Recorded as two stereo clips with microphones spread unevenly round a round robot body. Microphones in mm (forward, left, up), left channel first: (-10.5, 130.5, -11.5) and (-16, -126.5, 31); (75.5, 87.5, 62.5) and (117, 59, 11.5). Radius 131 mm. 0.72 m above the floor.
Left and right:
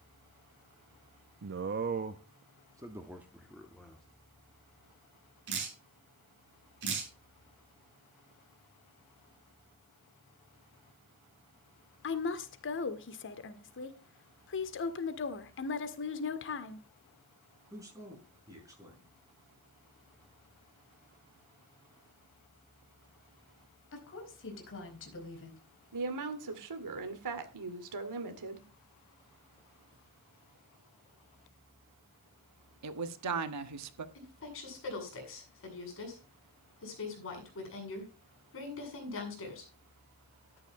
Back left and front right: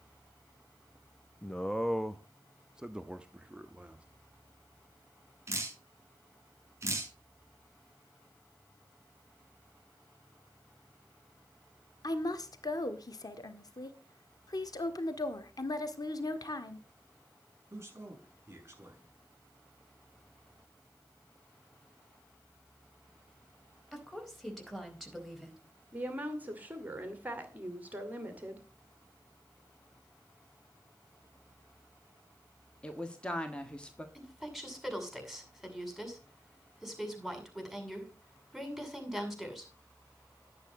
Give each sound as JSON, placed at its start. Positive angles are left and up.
{"t": 1.4, "sound": "a man speaking", "azimuth_deg": -75, "distance_m": 0.7}
{"t": 5.5, "sound": "dripping", "azimuth_deg": -40, "distance_m": 7.5}
{"t": 12.0, "sound": "a woman speaking", "azimuth_deg": 130, "distance_m": 1.7}
{"t": 17.7, "sound": "a man speaking", "azimuth_deg": -10, "distance_m": 7.0}
{"t": 23.9, "sound": "a woman speaking", "azimuth_deg": 45, "distance_m": 4.5}
{"t": 25.9, "sound": "a woman speaking", "azimuth_deg": -70, "distance_m": 2.0}
{"t": 32.8, "sound": "a woman speaking", "azimuth_deg": -105, "distance_m": 1.6}
{"t": 34.1, "sound": "a woman speaking", "azimuth_deg": 45, "distance_m": 7.0}